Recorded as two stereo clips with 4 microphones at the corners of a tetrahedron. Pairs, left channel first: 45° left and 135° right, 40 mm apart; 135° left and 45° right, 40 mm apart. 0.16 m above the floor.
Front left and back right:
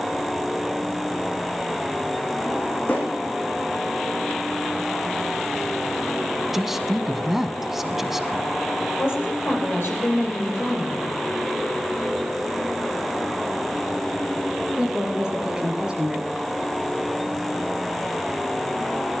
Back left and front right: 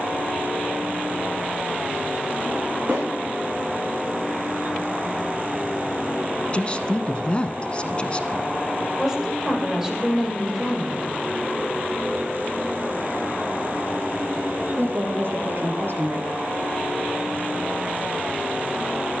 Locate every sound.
2.4 s a drawer: 5° right, 4 m
6.5 s a man speaking: 150° left, 1.1 m
9.0 s a woman speaking: 35° left, 6 m
14.8 s a woman speaking: 70° right, 3.5 m